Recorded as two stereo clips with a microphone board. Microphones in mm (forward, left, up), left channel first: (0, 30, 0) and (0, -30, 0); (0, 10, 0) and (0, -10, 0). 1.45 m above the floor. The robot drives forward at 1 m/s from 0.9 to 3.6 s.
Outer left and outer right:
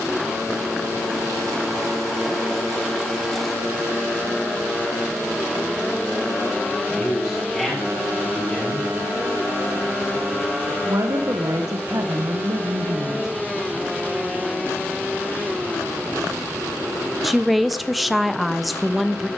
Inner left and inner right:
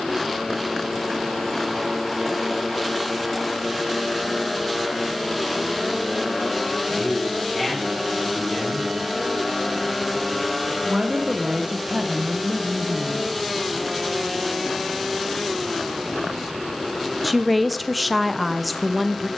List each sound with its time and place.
6.9 s a man speaking: centre (ahead or behind), 7.5 m
10.9 s a woman speaking: 75° right (ahead or behind), 1.3 m
17.2 s a woman speaking: centre (ahead or behind), 0.6 m